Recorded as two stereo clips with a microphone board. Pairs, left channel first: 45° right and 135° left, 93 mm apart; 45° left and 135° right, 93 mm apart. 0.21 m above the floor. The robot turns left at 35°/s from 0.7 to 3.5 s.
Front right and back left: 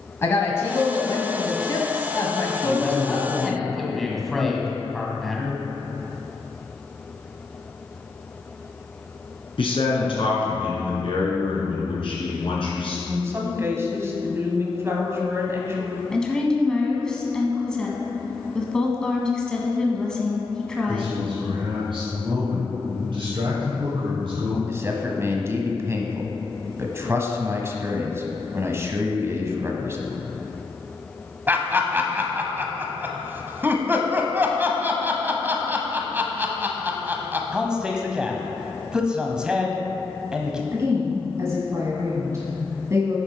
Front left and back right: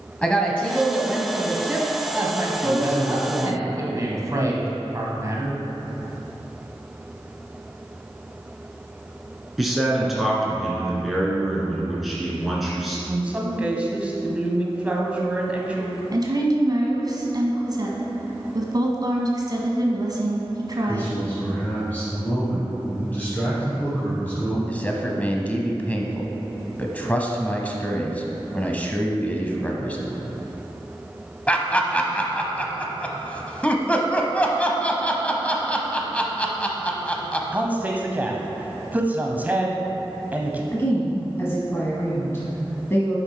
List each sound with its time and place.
0.2 s a woman speaking: 20° right, 1.2 m; by 3.6 s 120° right, 1.2 m
2.6 s a man speaking: 100° right, 1.5 m; by 5.5 s 135° right, 1.5 m
9.6 s a man speaking: 45° right, 2.5 m
13.1 s a woman speaking: 160° left, 1.3 m
16.1 s a woman speaking: 125° right, 1.5 m
20.9 s a man speaking: 115° left, 2.5 m
24.7 s a man speaking: 105° left, 1.1 m
31.5 s laughter: 105° left, 1.0 m
37.5 s a man speaking: 160° right, 1.0 m
40.7 s a woman speaking: 95° left, 1.3 m